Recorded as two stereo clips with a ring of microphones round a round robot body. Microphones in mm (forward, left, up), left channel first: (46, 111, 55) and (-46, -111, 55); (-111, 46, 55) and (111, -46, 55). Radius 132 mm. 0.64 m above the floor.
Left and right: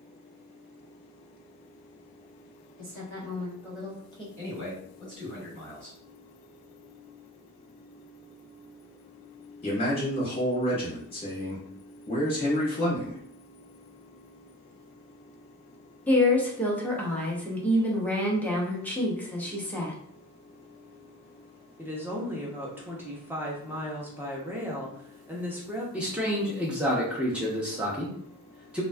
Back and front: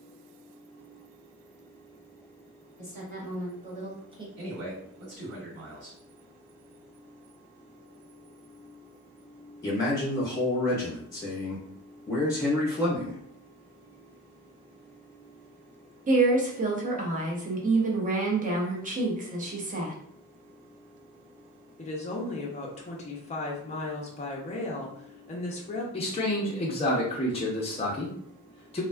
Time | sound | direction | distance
2.8 | a woman speaking | 70° right | 1.2 m
4.4 | a man speaking | 55° right | 1.8 m
9.6 | a man speaking | 95° left | 1.0 m
16.1 | a woman speaking | 10° right | 0.7 m
21.8 | a woman speaking | 175° left | 0.5 m
25.9 | a man speaking | 170° left | 0.6 m